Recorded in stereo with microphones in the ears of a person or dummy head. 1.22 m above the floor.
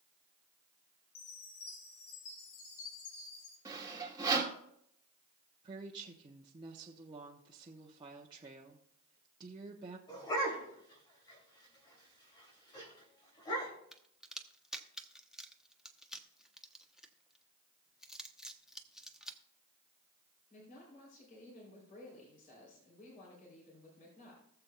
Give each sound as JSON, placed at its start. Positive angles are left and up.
{"t": 1.1, "sound": "a chime", "side_deg": 70, "distance_m": 4.0}
{"t": 3.6, "sound": "sawing", "side_deg": -20, "distance_m": 1.4}
{"t": 5.6, "sound": "a woman speaking", "side_deg": -25, "distance_m": 0.8}
{"t": 10.1, "sound": "a dog barking", "side_deg": 25, "distance_m": 2.5}
{"t": 13.9, "sound": "a crack", "side_deg": 0, "distance_m": 0.8}
{"t": 20.5, "sound": "a woman speaking", "side_deg": 45, "distance_m": 3.5}